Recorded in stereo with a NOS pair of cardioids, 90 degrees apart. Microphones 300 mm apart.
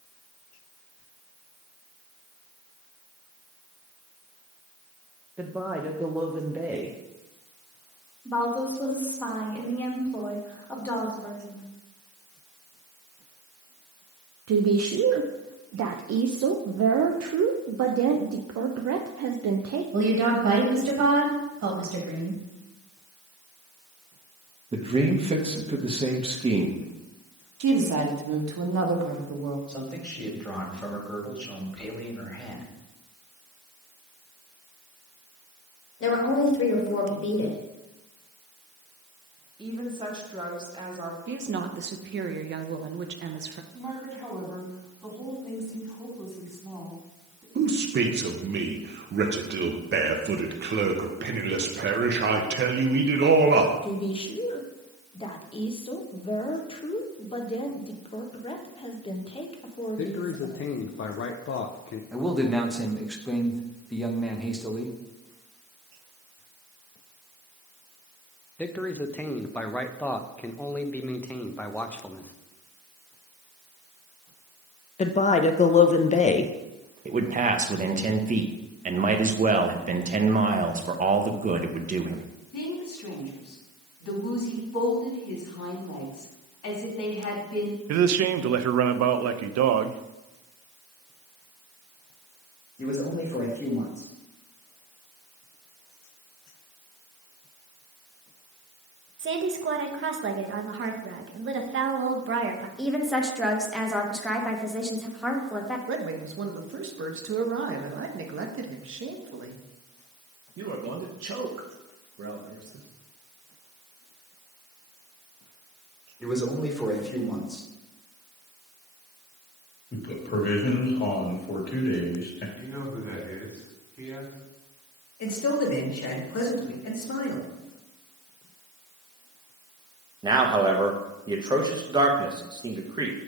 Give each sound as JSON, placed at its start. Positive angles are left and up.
{"t": 5.4, "sound": "a woman speaking", "azimuth_deg": -5, "distance_m": 0.7}
{"t": 8.2, "sound": "a woman speaking", "azimuth_deg": 5, "distance_m": 2.0}
{"t": 14.5, "sound": "a woman speaking", "azimuth_deg": -60, "distance_m": 0.6}
{"t": 19.9, "sound": "a woman speaking", "azimuth_deg": -65, "distance_m": 1.7}
{"t": 24.7, "sound": "a man speaking", "azimuth_deg": -20, "distance_m": 1.1}
{"t": 27.6, "sound": "a woman speaking", "azimuth_deg": -70, "distance_m": 1.3}
{"t": 29.7, "sound": "a man speaking", "azimuth_deg": 5, "distance_m": 2.5}
{"t": 36.0, "sound": "a woman speaking", "azimuth_deg": 45, "distance_m": 1.8}
{"t": 39.6, "sound": "a woman speaking", "azimuth_deg": -15, "distance_m": 2.0}
{"t": 41.3, "sound": "a woman speaking", "azimuth_deg": -40, "distance_m": 0.9}
{"t": 43.7, "sound": "a woman speaking", "azimuth_deg": -10, "distance_m": 2.0}
{"t": 47.5, "sound": "a man speaking", "azimuth_deg": -35, "distance_m": 0.8}
{"t": 53.8, "sound": "a woman speaking", "azimuth_deg": 20, "distance_m": 1.0}
{"t": 60.0, "sound": "a man speaking", "azimuth_deg": 45, "distance_m": 0.6}
{"t": 62.1, "sound": "a man speaking", "azimuth_deg": 0, "distance_m": 0.8}
{"t": 68.6, "sound": "a man speaking", "azimuth_deg": 5, "distance_m": 0.6}
{"t": 75.0, "sound": "a woman speaking", "azimuth_deg": 25, "distance_m": 0.5}
{"t": 77.0, "sound": "a man speaking", "azimuth_deg": -25, "distance_m": 0.8}
{"t": 82.5, "sound": "a woman speaking", "azimuth_deg": 60, "distance_m": 2.0}
{"t": 87.9, "sound": "a man speaking", "azimuth_deg": -65, "distance_m": 0.6}
{"t": 92.8, "sound": "a man speaking", "azimuth_deg": 25, "distance_m": 1.1}
{"t": 99.2, "sound": "a woman speaking", "azimuth_deg": -40, "distance_m": 1.0}
{"t": 102.8, "sound": "a woman speaking", "azimuth_deg": 0, "distance_m": 1.4}
{"t": 105.9, "sound": "a man speaking", "azimuth_deg": -45, "distance_m": 1.1}
{"t": 110.6, "sound": "a man speaking", "azimuth_deg": -60, "distance_m": 1.0}
{"t": 116.2, "sound": "a man speaking", "azimuth_deg": 0, "distance_m": 2.0}
{"t": 119.9, "sound": "a man speaking", "azimuth_deg": 30, "distance_m": 1.8}
{"t": 122.6, "sound": "a man speaking", "azimuth_deg": -5, "distance_m": 2.5}
{"t": 125.2, "sound": "a man speaking", "azimuth_deg": 55, "distance_m": 1.8}
{"t": 130.2, "sound": "a man speaking", "azimuth_deg": -15, "distance_m": 1.1}